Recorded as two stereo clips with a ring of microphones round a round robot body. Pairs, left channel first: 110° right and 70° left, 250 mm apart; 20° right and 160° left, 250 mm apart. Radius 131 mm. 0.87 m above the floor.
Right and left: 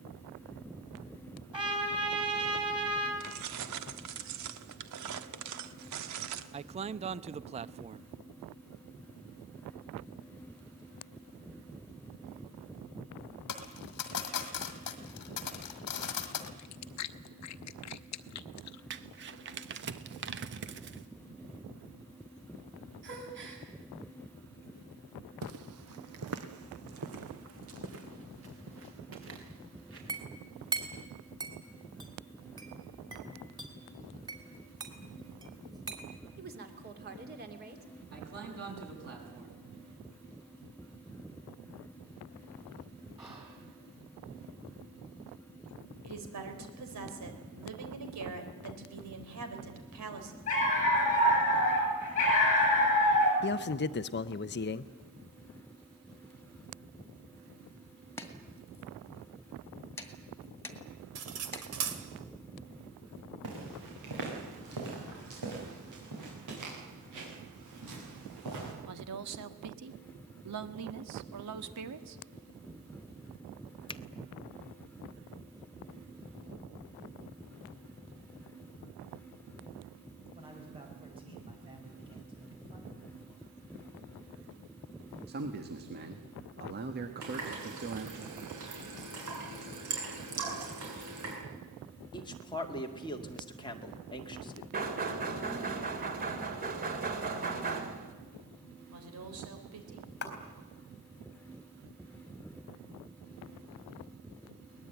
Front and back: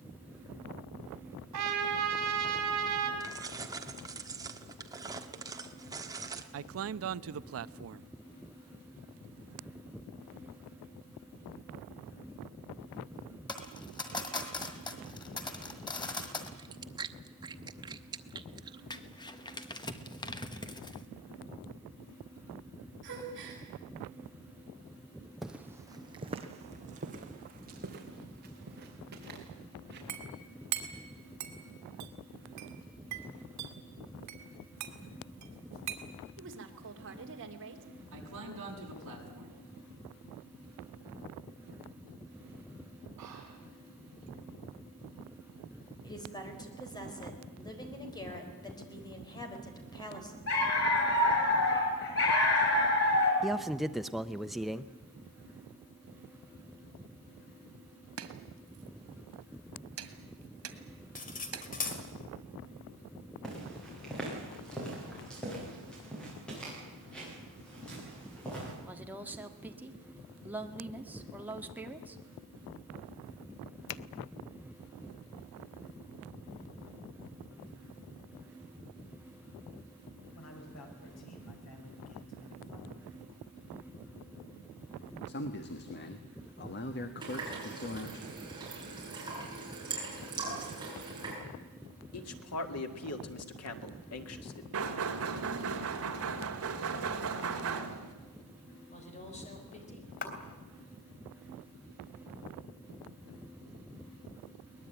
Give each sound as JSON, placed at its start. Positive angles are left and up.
{"t": 1.5, "sound": "a trumpet", "azimuth_deg": 140, "distance_m": 4.5}
{"t": 3.2, "sound": "keys jangling", "azimuth_deg": 80, "distance_m": 1.4}
{"t": 6.5, "sound": "a man speaking", "azimuth_deg": 130, "distance_m": 0.7}
{"t": 13.5, "sound": "a dropped coin", "azimuth_deg": -95, "distance_m": 1.8}
{"t": 16.6, "sound": "chewing", "azimuth_deg": -130, "distance_m": 0.8}
{"t": 18.9, "sound": "crumpling", "azimuth_deg": 45, "distance_m": 1.4}
{"t": 23.0, "sound": "a gasp", "azimuth_deg": 110, "distance_m": 9.0}
{"t": 25.4, "sound": "footsteps", "azimuth_deg": 70, "distance_m": 1.3}
{"t": 30.1, "sound": "a clink", "azimuth_deg": 140, "distance_m": 2.5}
{"t": 36.4, "sound": "a woman speaking", "azimuth_deg": 120, "distance_m": 3.0}
{"t": 38.1, "sound": "a man speaking", "azimuth_deg": 120, "distance_m": 6.5}
{"t": 43.2, "sound": "whispering", "azimuth_deg": 145, "distance_m": 3.5}
{"t": 46.0, "sound": "a woman speaking", "azimuth_deg": 50, "distance_m": 4.0}
{"t": 50.5, "sound": "a dog barking", "azimuth_deg": -55, "distance_m": 6.5}
{"t": 53.4, "sound": "a man speaking", "azimuth_deg": -115, "distance_m": 0.5}
{"t": 58.2, "sound": "chopping", "azimuth_deg": 170, "distance_m": 2.0}
{"t": 61.1, "sound": "cutlery clinking", "azimuth_deg": 35, "distance_m": 2.5}
{"t": 63.4, "sound": "footsteps", "azimuth_deg": 65, "distance_m": 8.0}
{"t": 68.8, "sound": "a woman speaking", "azimuth_deg": 75, "distance_m": 1.7}
{"t": 73.9, "sound": "a finger snap", "azimuth_deg": -45, "distance_m": 0.6}
{"t": 80.3, "sound": "a man speaking", "azimuth_deg": 0, "distance_m": 6.0}
{"t": 85.3, "sound": "a man speaking", "azimuth_deg": 20, "distance_m": 1.4}
{"t": 87.2, "sound": "a running tap", "azimuth_deg": 85, "distance_m": 7.0}
{"t": 92.1, "sound": "a man speaking", "azimuth_deg": -40, "distance_m": 2.0}
{"t": 94.7, "sound": "knocking", "azimuth_deg": 125, "distance_m": 2.5}
{"t": 98.9, "sound": "a woman speaking", "azimuth_deg": 40, "distance_m": 4.0}
{"t": 100.2, "sound": "a clap", "azimuth_deg": -65, "distance_m": 3.5}